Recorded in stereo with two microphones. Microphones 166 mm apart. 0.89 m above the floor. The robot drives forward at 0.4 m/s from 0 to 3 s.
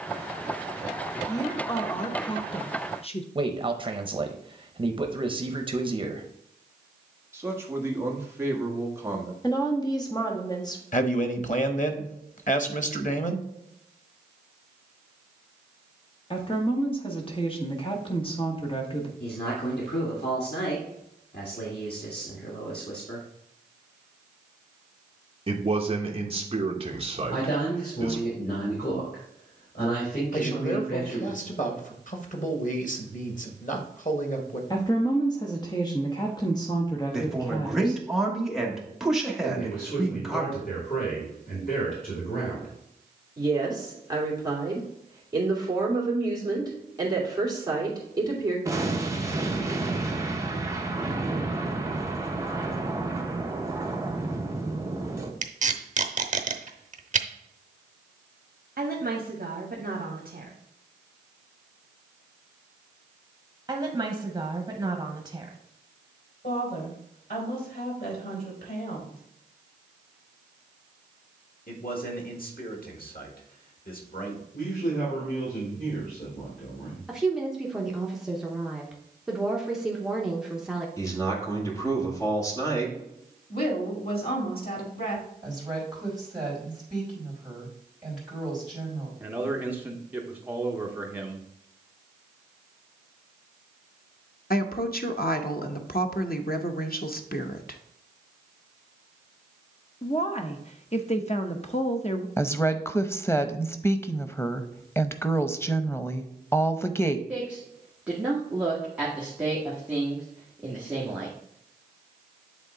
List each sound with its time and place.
1.3 s a woman speaking: 20° left (ahead or behind), 1.1 m; by 3.2 s 35° left (ahead or behind), 0.7 m
3.4 s a man speaking: 30° right (ahead or behind), 0.6 m
7.3 s a man speaking: 15° right (ahead or behind), 1.4 m
9.4 s a woman speaking: 25° left (ahead or behind), 1.5 m
10.9 s a man speaking: 50° left (ahead or behind), 0.9 m
16.3 s a woman speaking: 30° left (ahead or behind), 1.3 m
19.2 s a man speaking: 70° left (ahead or behind), 1.5 m
25.5 s a man speaking: 35° right (ahead or behind), 1.0 m
27.3 s a man speaking: 85° left, 3.5 m
30.3 s a man speaking: 50° left (ahead or behind), 1.3 m
34.7 s a woman speaking: 25° left (ahead or behind), 0.9 m
37.1 s a man speaking: centre (ahead or behind), 1.3 m
39.4 s a man speaking: 60° left (ahead or behind), 3.5 m
43.4 s a woman speaking: 20° right (ahead or behind), 2.5 m
48.6 s an explosion: 20° right (ahead or behind), 0.9 m
55.4 s tape being pulled: 50° right (ahead or behind), 0.8 m
58.8 s a woman speaking: 60° right (ahead or behind), 1.4 m
63.7 s a woman speaking: 20° right (ahead or behind), 0.9 m
66.4 s a woman speaking: 80° left, 4 m
71.7 s a man speaking: 60° left (ahead or behind), 1.7 m
74.5 s a man speaking: 75° left (ahead or behind), 3 m
77.1 s a woman speaking: centre (ahead or behind), 1.0 m
81.0 s a man speaking: 20° left (ahead or behind), 2 m
83.5 s a woman speaking: 65° left (ahead or behind), 2.5 m
85.4 s a woman speaking: 5° right (ahead or behind), 3 m
89.2 s a man speaking: 10° right (ahead or behind), 1.0 m
94.5 s a woman speaking: 65° left (ahead or behind), 0.6 m
100.0 s a woman speaking: 40° left (ahead or behind), 0.7 m
102.4 s a woman speaking: 15° left (ahead or behind), 0.6 m
107.3 s a man speaking: 10° right (ahead or behind), 1.4 m